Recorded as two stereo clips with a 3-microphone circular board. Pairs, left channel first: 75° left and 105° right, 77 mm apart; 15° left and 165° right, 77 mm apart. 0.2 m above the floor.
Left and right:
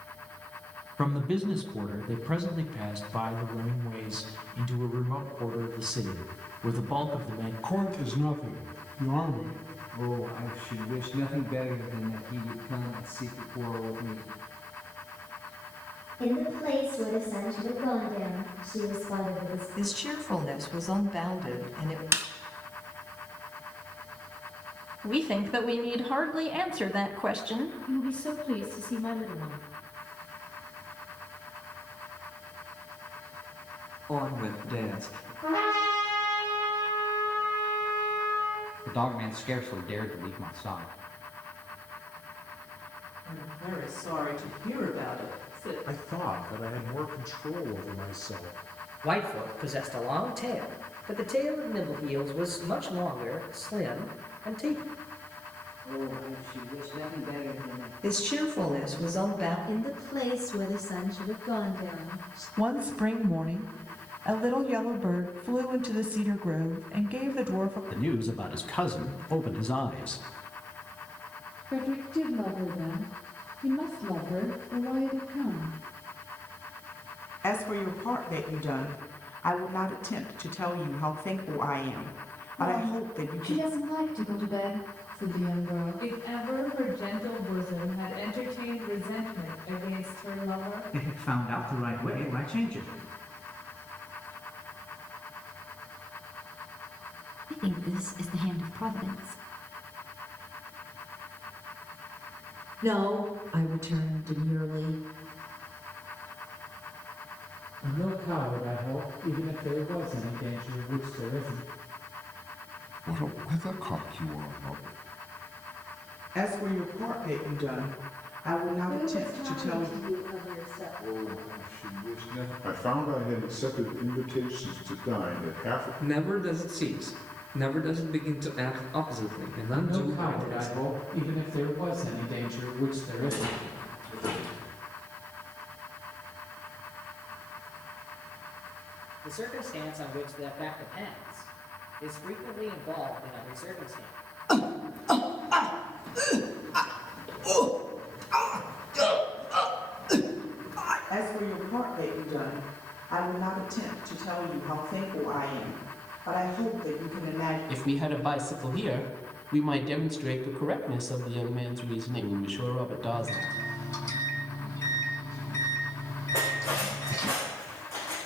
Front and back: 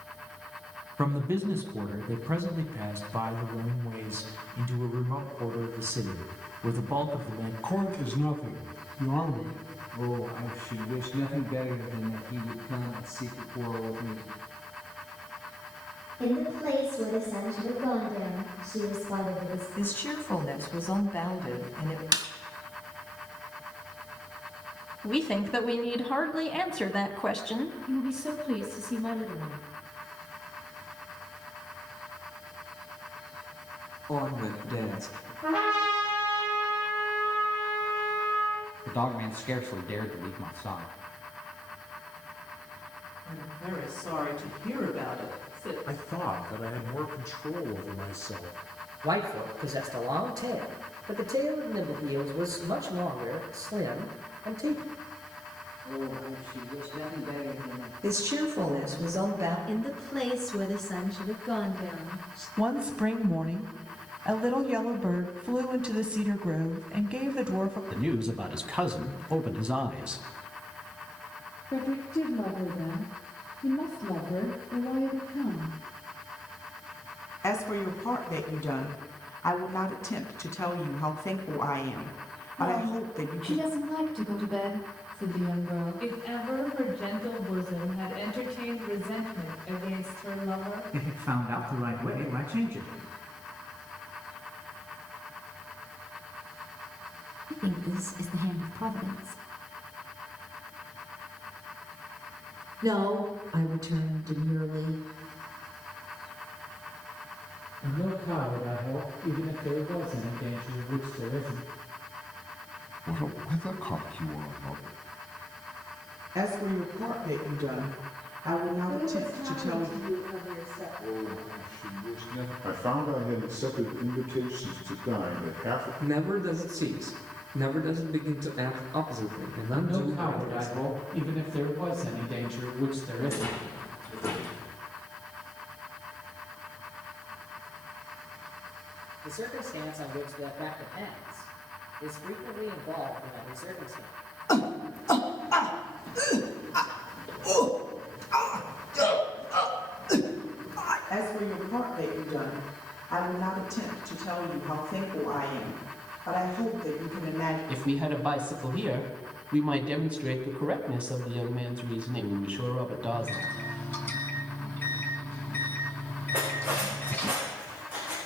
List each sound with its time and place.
1.0 s a man speaking: 175° right, 1.8 m
7.6 s a man speaking: 20° left, 1.7 m
9.9 s a man speaking: 30° left, 2.0 m
16.2 s a woman speaking: 130° left, 6.5 m
19.8 s a woman speaking: 15° right, 1.7 m
22.1 s a snare drum: 155° right, 0.8 m
25.0 s a woman speaking: 50° right, 1.0 m
27.9 s a woman speaking: 125° left, 1.4 m
34.1 s a woman speaking: 10° left, 1.7 m
35.4 s a trumpet: 115° left, 9.5 m
38.9 s a man speaking: 15° left, 1.2 m
43.2 s a woman speaking: 85° left, 5.5 m
45.9 s a man speaking: 55° left, 2 m
49.0 s a man speaking: 170° left, 3 m
55.8 s a man speaking: 130° left, 7.5 m
58.0 s a woman speaking: 150° left, 4 m
59.7 s a woman speaking: 100° left, 2.5 m
62.6 s a woman speaking: 130° right, 1.3 m
67.9 s a man speaking: 130° left, 1.3 m
71.7 s a woman speaking: 15° right, 2.5 m
77.4 s a woman speaking: 35° left, 1.7 m
82.6 s a woman speaking: 105° left, 5.5 m
86.0 s a woman speaking: 100° left, 6.5 m
90.9 s a man speaking: 150° left, 2.5 m
97.5 s a woman speaking: straight behind, 1.7 m
102.8 s a woman speaking: 145° right, 2.5 m
107.8 s a man speaking: 65° left, 5 m
113.1 s a man speaking: 25° right, 1.1 m
116.3 s a woman speaking: 170° left, 4 m
118.9 s a woman speaking: 140° left, 4 m
121.0 s a man speaking: 20° left, 3 m
122.6 s a man speaking: 145° left, 3 m
126.0 s a man speaking: 165° left, 3 m
129.7 s a man speaking: 100° left, 7.5 m
133.2 s a rattle: 60° left, 5 m
139.2 s a man speaking: 155° left, 4.5 m
144.5 s a shout: 10° right, 2.5 m
151.1 s a woman speaking: 65° left, 7.5 m
157.7 s a woman speaking: 175° left, 1.6 m
163.1 s a microwave: 65° left, 1.7 m
166.3 s cutlery clinking: 120° left, 8.5 m